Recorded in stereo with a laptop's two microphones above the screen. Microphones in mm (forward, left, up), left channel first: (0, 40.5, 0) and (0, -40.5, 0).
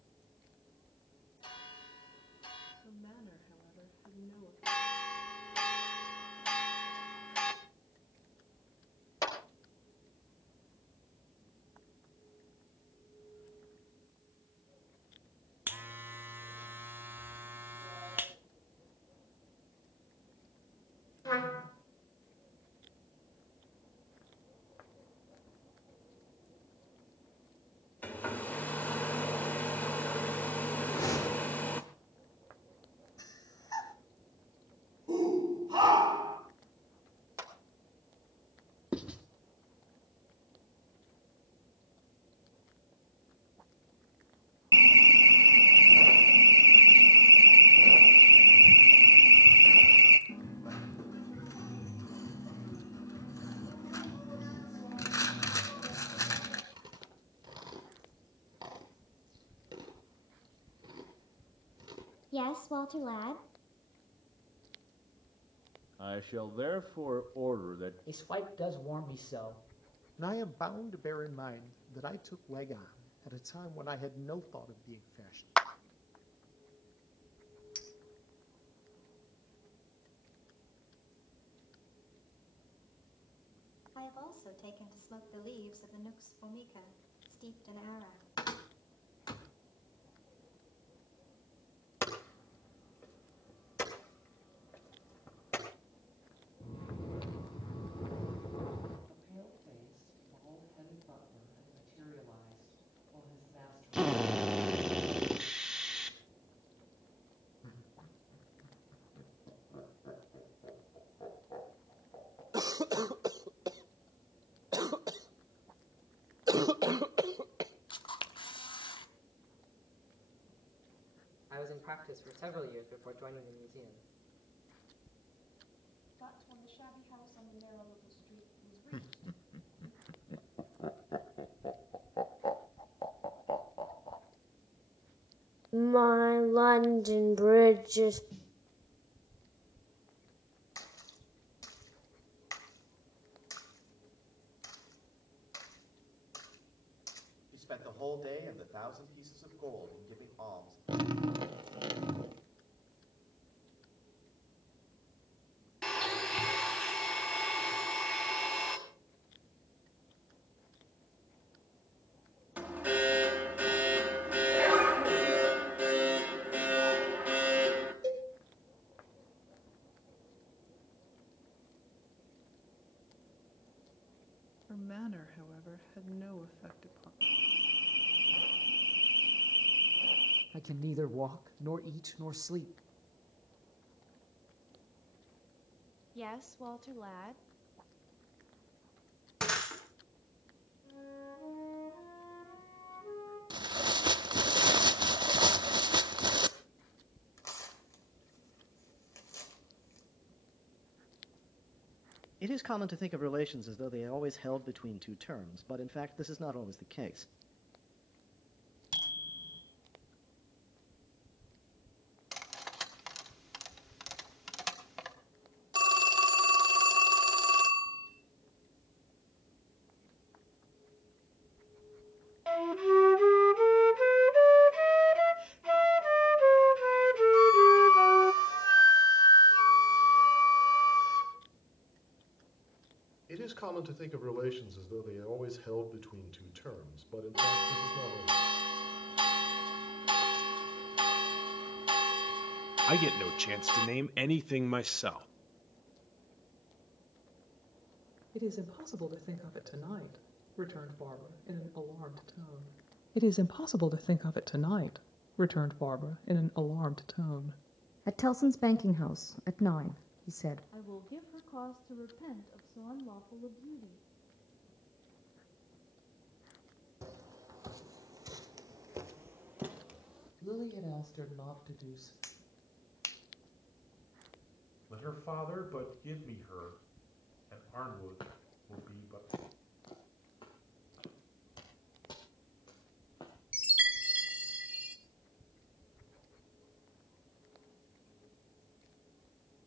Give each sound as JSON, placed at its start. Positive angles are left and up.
{"t": 1.4, "sound": "a bell", "side_deg": 75, "distance_m": 3.5}
{"t": 2.8, "sound": "a woman speaking", "side_deg": 70, "distance_m": 3.5}
{"t": 4.6, "sound": "a bell", "side_deg": 10, "distance_m": 2.5}
{"t": 9.2, "sound": "a clap", "side_deg": 45, "distance_m": 4.5}
{"t": 15.7, "sound": "a buzzer", "side_deg": -25, "distance_m": 0.8}
{"t": 21.2, "sound": "a trumpet", "side_deg": 45, "distance_m": 3.5}
{"t": 28.0, "sound": "a hair dryer", "side_deg": 20, "distance_m": 1.1}
{"t": 30.8, "sound": "a whoosh", "side_deg": 45, "distance_m": 3.0}
{"t": 33.2, "sound": "breathing", "side_deg": 50, "distance_m": 2.5}
{"t": 35.1, "sound": "a shout", "side_deg": -55, "distance_m": 6.0}
{"t": 37.4, "sound": "a clap", "side_deg": -35, "distance_m": 3.0}
{"t": 38.9, "sound": "writing", "side_deg": -15, "distance_m": 1.9}
{"t": 44.7, "sound": "an alarm", "side_deg": -45, "distance_m": 0.8}
{"t": 50.3, "sound": "a dropped coin", "side_deg": 40, "distance_m": 1.7}
{"t": 56.7, "sound": "chewing", "side_deg": -55, "distance_m": 5.5}
{"t": 62.3, "sound": "a woman speaking", "side_deg": 75, "distance_m": 1.5}
{"t": 66.0, "sound": "a man speaking", "side_deg": -60, "distance_m": 1.3}
{"t": 68.1, "sound": "a man speaking", "side_deg": 60, "distance_m": 3.5}
{"t": 70.2, "sound": "a man speaking", "side_deg": 40, "distance_m": 1.3}
{"t": 75.6, "sound": "a clap", "side_deg": 10, "distance_m": 0.7}
{"t": 77.8, "sound": "a clink", "side_deg": 75, "distance_m": 1.9}
{"t": 84.0, "sound": "a woman speaking", "side_deg": 65, "distance_m": 3.0}
{"t": 88.4, "sound": "a cupboard door", "side_deg": 60, "distance_m": 1.7}
{"t": 92.0, "sound": "hammering", "side_deg": 30, "distance_m": 3.0}
{"t": 96.6, "sound": "snoring", "side_deg": 75, "distance_m": 4.5}
{"t": 99.1, "sound": "a woman speaking", "side_deg": -5, "distance_m": 7.5}
{"t": 103.9, "sound": "a drill", "side_deg": -10, "distance_m": 2.5}
{"t": 107.6, "sound": "laughter", "side_deg": 60, "distance_m": 7.0}
{"t": 112.5, "sound": "a cough", "side_deg": -45, "distance_m": 0.7}
{"t": 117.9, "sound": "a camera shutter", "side_deg": 75, "distance_m": 1.0}
{"t": 121.5, "sound": "a man speaking", "side_deg": -35, "distance_m": 9.0}
{"t": 126.2, "sound": "a woman speaking", "side_deg": 85, "distance_m": 5.5}
{"t": 128.9, "sound": "laughter", "side_deg": 75, "distance_m": 1.3}
{"t": 135.7, "sound": "singing", "side_deg": -45, "distance_m": 0.9}
{"t": 138.3, "sound": "a snare drum", "side_deg": 0, "distance_m": 2.5}
{"t": 140.8, "sound": "a splash", "side_deg": 40, "distance_m": 3.0}
{"t": 147.5, "sound": "a man speaking", "side_deg": -55, "distance_m": 5.0}
{"t": 150.9, "sound": "dripping", "side_deg": -70, "distance_m": 1.1}
{"t": 155.8, "sound": "a blender", "side_deg": 10, "distance_m": 3.0}
{"t": 162.6, "sound": "an alarm", "side_deg": -20, "distance_m": 1.8}
{"t": 168.0, "sound": "a cowbell", "side_deg": -50, "distance_m": 3.5}
{"t": 174.7, "sound": "a woman speaking", "side_deg": 5, "distance_m": 1.8}
{"t": 177.2, "sound": "an alarm", "side_deg": 40, "distance_m": 0.6}
{"t": 180.5, "sound": "a man speaking", "side_deg": -45, "distance_m": 1.1}
{"t": 186.2, "sound": "a woman speaking", "side_deg": -5, "distance_m": 1.7}
{"t": 189.4, "sound": "breaking glass", "side_deg": 10, "distance_m": 6.0}
{"t": 190.8, "sound": "a flute", "side_deg": 55, "distance_m": 4.5}
{"t": 193.5, "sound": "tearing paper", "side_deg": -65, "distance_m": 0.7}
{"t": 197.4, "sound": "tearing paper", "side_deg": 40, "distance_m": 2.5}
{"t": 202.4, "sound": "a man speaking", "side_deg": -10, "distance_m": 1.0}
{"t": 208.9, "sound": "a bicycle bell", "side_deg": -65, "distance_m": 5.0}
{"t": 212.3, "sound": "cutlery clinking", "side_deg": 0, "distance_m": 1.4}
{"t": 215.7, "sound": "a phone ringing", "side_deg": -60, "distance_m": 1.6}
{"t": 222.5, "sound": "a flute", "side_deg": -10, "distance_m": 0.6}
{"t": 227.3, "sound": "a flute", "side_deg": 50, "distance_m": 3.0}
{"t": 233.3, "sound": "a man speaking", "side_deg": 0, "distance_m": 2.5}
{"t": 237.3, "sound": "a bell", "side_deg": -80, "distance_m": 1.0}
{"t": 242.9, "sound": "a man speaking", "side_deg": -5, "distance_m": 0.7}
{"t": 248.3, "sound": "a woman speaking", "side_deg": -50, "distance_m": 4.0}
{"t": 253.2, "sound": "a woman speaking", "side_deg": 60, "distance_m": 0.8}
{"t": 258.1, "sound": "a woman speaking", "side_deg": 40, "distance_m": 0.6}
{"t": 260.7, "sound": "a woman speaking", "side_deg": 55, "distance_m": 1.8}
{"t": 267.0, "sound": "footsteps", "side_deg": -35, "distance_m": 2.5}
{"t": 270.4, "sound": "a woman speaking", "side_deg": 45, "distance_m": 3.5}
{"t": 272.2, "sound": "a finger snap", "side_deg": 40, "distance_m": 0.8}
{"t": 274.9, "sound": "a man speaking", "side_deg": 30, "distance_m": 5.0}
{"t": 278.2, "sound": "footsteps", "side_deg": 75, "distance_m": 4.0}
{"t": 283.5, "sound": "a chime", "side_deg": -15, "distance_m": 1.2}